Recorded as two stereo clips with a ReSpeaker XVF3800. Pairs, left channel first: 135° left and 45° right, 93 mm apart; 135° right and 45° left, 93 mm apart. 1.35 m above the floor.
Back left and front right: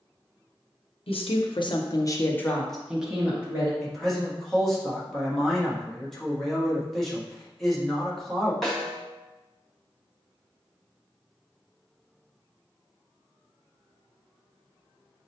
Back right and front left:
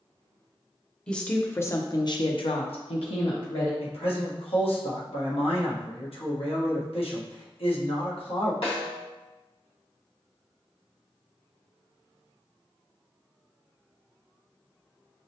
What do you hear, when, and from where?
1.1 s a woman speaking: 145° left, 0.8 m; by 3.7 s 110° right, 0.9 m
3.8 s a man speaking: 140° right, 1.1 m
8.6 s a snare drum: 135° right, 1.4 m